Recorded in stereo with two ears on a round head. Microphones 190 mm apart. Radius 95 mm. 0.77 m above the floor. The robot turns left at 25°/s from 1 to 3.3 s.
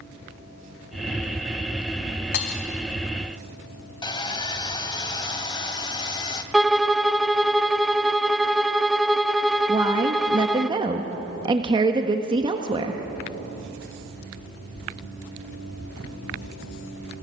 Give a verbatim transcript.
Why, nothing go, and carry the good seed elsewhere.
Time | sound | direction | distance
2.3 | breaking glass | 55° left (ahead or behind) | 2 m
4.0 | sawing | 20° left (ahead or behind) | 1.2 m
6.5 | a violin | centre (ahead or behind) | 0.5 m
9.7 | a woman speaking | 25° right (ahead or behind) | 1.2 m